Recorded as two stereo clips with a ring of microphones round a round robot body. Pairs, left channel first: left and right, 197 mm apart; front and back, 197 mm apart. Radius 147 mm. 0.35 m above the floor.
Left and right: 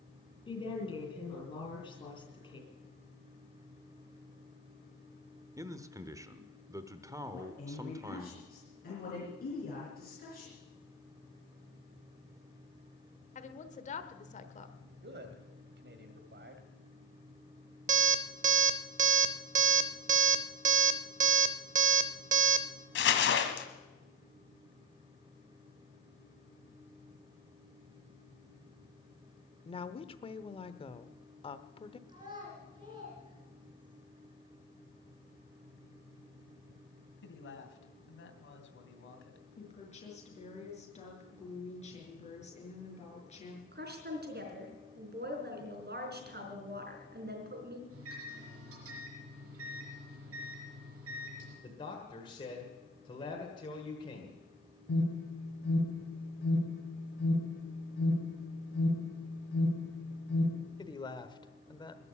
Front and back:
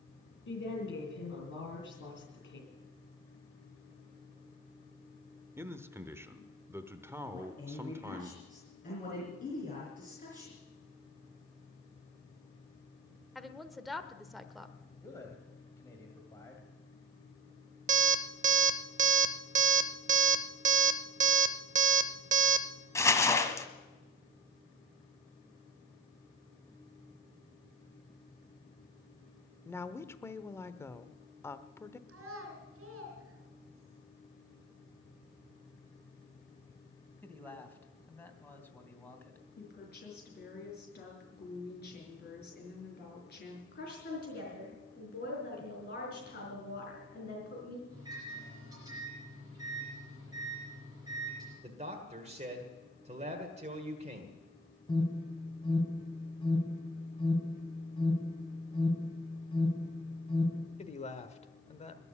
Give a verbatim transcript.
He then gave him a large slice of the cake. In this condition, the Tutao sometimes... And what an idiotic discussion. Having once adopted the Cyclops. Good, Canadian replied. Now which way will I go? Up or down? Kitty laughed, and that was what he wanted. He purchased various dark, gloomy chambers in and about Jim. Crushed them together and boiled them in a large tub of water, and then put me... The doctor said to lab it till you came. Kitty laughed, and that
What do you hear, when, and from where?
0.5 s a woman speaking: 25° left, 8.5 m
5.6 s a man speaking: 130° right, 0.8 m
7.3 s a man speaking: 50° left, 5 m
13.3 s a woman speaking: 90° left, 1.2 m
15.0 s a man speaking: 75° right, 2 m
17.9 s an alarm clock: 135° right, 0.5 m
22.9 s crumpling: 75° left, 1.7 m
29.6 s a woman speaking: 65° left, 1.0 m
32.1 s a child speaking: 165° right, 3 m
37.2 s a man speaking: 80° left, 3 m
39.6 s a woman speaking: 35° left, 6.5 m
43.7 s a woman speaking: 55° right, 4 m
47.9 s a microwave: 105° right, 4 m
51.6 s a man speaking: 145° left, 1.8 m
54.9 s an alarm: 65° left, 3 m
60.8 s a man speaking: 35° left, 1.3 m